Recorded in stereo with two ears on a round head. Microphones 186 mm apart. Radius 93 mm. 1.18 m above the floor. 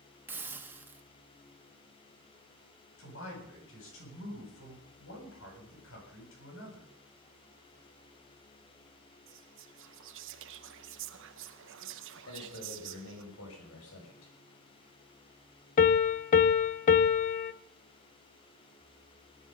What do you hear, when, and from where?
0.3 s a hiss: 10° right (ahead or behind), 1.0 m
3.0 s a man speaking: 75° left (ahead or behind), 8 m
9.3 s whispering: 65° right (ahead or behind), 1.0 m
12.2 s a man speaking: 80° left, 6 m
15.8 s a piano: 40° left (ahead or behind), 0.7 m